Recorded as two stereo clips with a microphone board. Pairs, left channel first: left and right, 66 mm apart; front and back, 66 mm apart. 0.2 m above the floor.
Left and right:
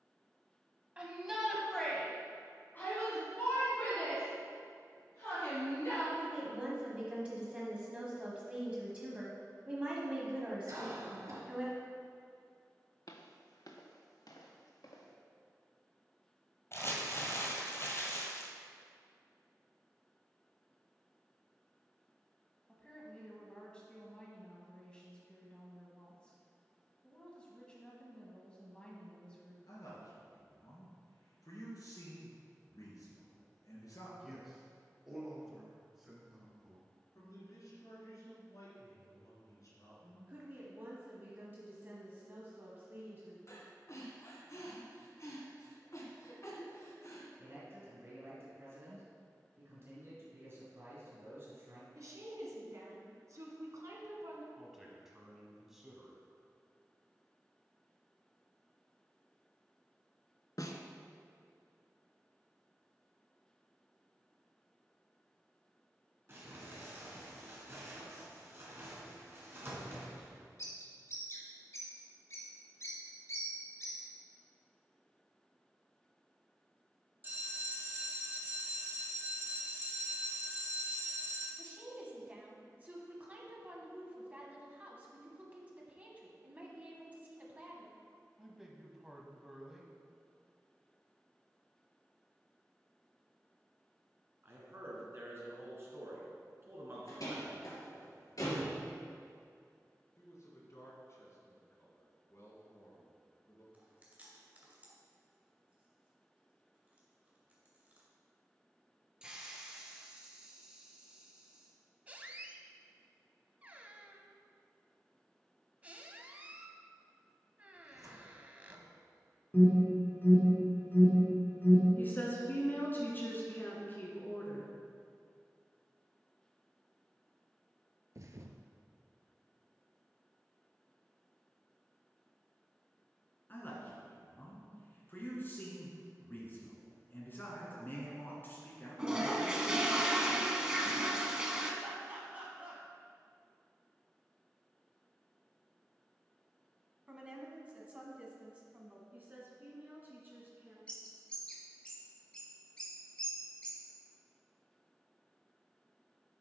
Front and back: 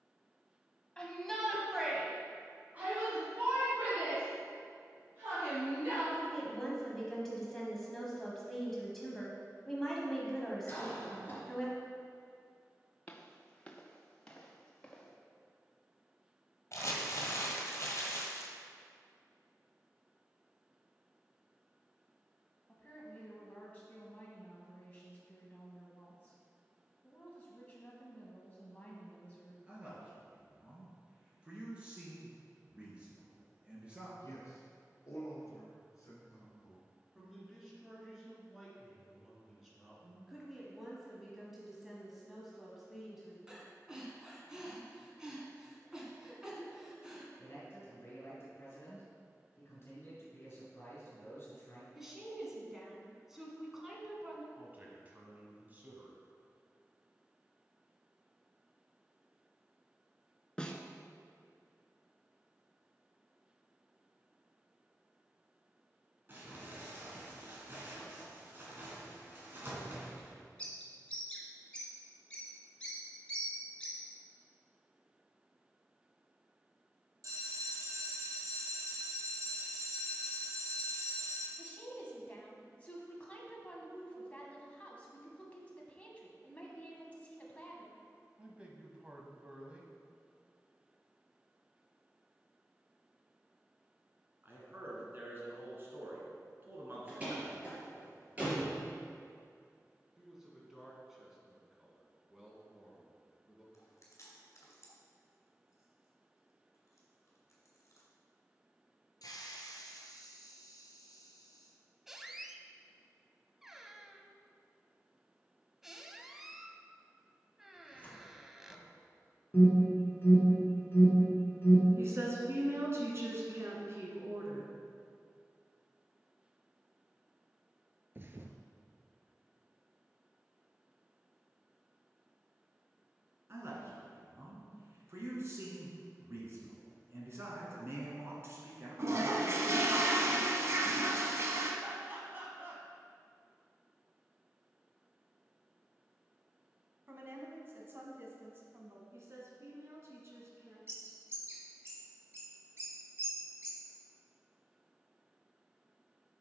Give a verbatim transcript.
I'm not afraid. I was born for this. I am not. If we at once had begun to descend the snow slopes leading to the timber, we might have made good our escape plan. However... Apparently there were large-scale mining operations carried on there once. The world is rich enough in minerals and mining, Wizard. I like you, Mom. For you seem reasonable. And besides... Yes, Olafur Sentanko. From the discharges of lightning along these mountains. Could we at once have begun to descend the snow slopes leading to the... Elected and re-elected president, he continued to be a surprise to those who shrank... The shade isn't down, so if we climbed up on the... I'll take a turn and consider it. The shade isn't down, so if we climbed up on the roof of that little house, we could look into the pantry and might be able to see the platter. I beg your pardon, darling. I heard that there is an old story, told amongst the people. He was of a dark chestnut color, well-formed, with a... He says female teachers can't keep order. I like you, Mom. For you seem reasonable. And besides, men ought to speak out. From an eminence at some distance from the... He says female teachers can't...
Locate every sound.
1.0 s a shout: 50° right, 1.5 m; by 6.0 s 130° left, 5 m
6.1 s a woman speaking: 75° right, 1.2 m
10.7 s a cough: 60° right, 2.5 m
13.1 s footsteps: 65° left, 0.8 m; by 15.2 s 75° left, 1.9 m
16.7 s crumpling: 40° left, 1.6 m
22.7 s a woman speaking: 30° left, 1.3 m
29.7 s a man speaking: 110° left, 2.5 m
34.2 s a man speaking: 15° right, 1.8 m
37.1 s a man speaking: 95° left, 3 m
40.3 s a woman speaking: 100° right, 1.2 m
43.5 s breathing: 105° left, 1.5 m
47.4 s a man speaking: 45° right, 3 m
52.0 s a woman speaking: 100° right, 1.7 m
54.6 s a man speaking: 170° right, 1.1 m
60.6 s a snare drum: 70° left, 0.8 m
66.3 s crumpling: 135° right, 2 m
70.6 s a bird: 65° left, 1.5 m
77.2 s a bell: 150° right, 1.7 m
81.6 s a woman speaking: 50° right, 1.3 m
88.4 s a man speaking: 165° right, 1.0 m
94.4 s a man speaking: 130° right, 2 m
97.1 s a door slam: 115° left, 3 m
100.2 s a man speaking: 95° left, 1.9 m
103.7 s chewing: 30° right, 2 m
109.2 s a hiss: 15° right, 1.4 m
112.1 s a squeak: 105° right, 0.6 m
117.8 s a cupboard door: 65° right, 1.5 m
119.5 s an alarm: 40° left, 1.5 m
122.0 s a woman speaking: 145° left, 1.9 m
128.2 s a thud: 125° right, 0.6 m
133.5 s a man speaking: 140° left, 2 m
139.0 s a toilet flushing: 165° right, 0.8 m
141.8 s laughter: 145° right, 1.7 m
147.1 s a woman speaking: 150° right, 1.2 m
149.1 s a woman speaking: 145° right, 1.7 m
150.9 s a bird: 155° left, 1.5 m